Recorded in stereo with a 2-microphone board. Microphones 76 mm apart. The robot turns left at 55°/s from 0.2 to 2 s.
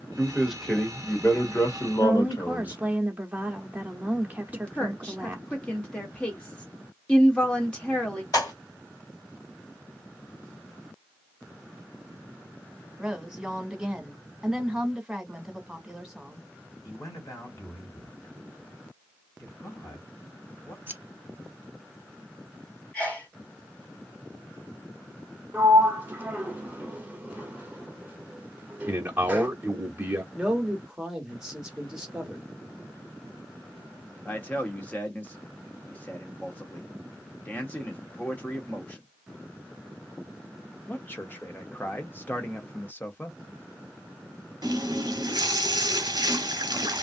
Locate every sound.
0.2 s a man speaking: 155° right, 1.2 m; by 2.8 s 105° left, 1.2 m
2.0 s a woman speaking: 20° right (ahead or behind), 0.8 m
4.5 s a woman speaking: 15° left (ahead or behind), 0.9 m
8.3 s a pop: 55° left (ahead or behind), 1.8 m
13.0 s a woman speaking: 10° right (ahead or behind), 1.3 m
16.8 s a man speaking: 50° left (ahead or behind), 2 m
20.9 s scissors: 25° right (ahead or behind), 0.5 m
22.9 s a sneeze: 20° left (ahead or behind), 1.1 m
25.5 s a sliding door: 20° right (ahead or behind), 0.8 m
28.9 s a man speaking: 25° right (ahead or behind), 0.9 m
30.3 s a man speaking: 10° right (ahead or behind), 1.1 m
34.2 s a man speaking: 20° left (ahead or behind), 1.0 m
40.9 s a man speaking: 25° left (ahead or behind), 0.7 m
44.6 s a running tap: 60° right (ahead or behind), 0.9 m